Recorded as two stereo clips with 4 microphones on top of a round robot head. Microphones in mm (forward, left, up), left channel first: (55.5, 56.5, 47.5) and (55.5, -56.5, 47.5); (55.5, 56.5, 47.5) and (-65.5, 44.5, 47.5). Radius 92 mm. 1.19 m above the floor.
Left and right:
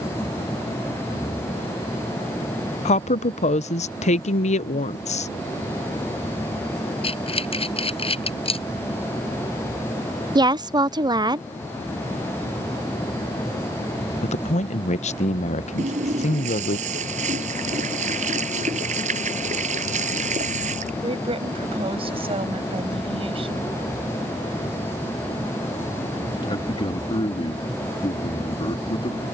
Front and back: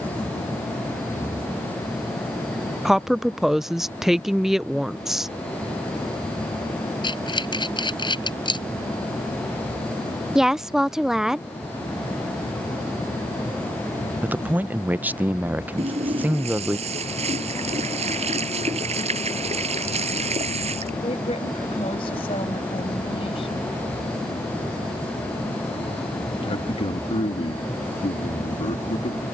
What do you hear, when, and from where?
2.9 s a woman speaking: 100° left
7.0 s breathing: 55° left
10.3 s a woman speaking: 90° right
14.2 s a man speaking: 110° left
15.8 s a running tap: 125° right
21.0 s a woman speaking: 50° right
26.4 s a man speaking: 45° left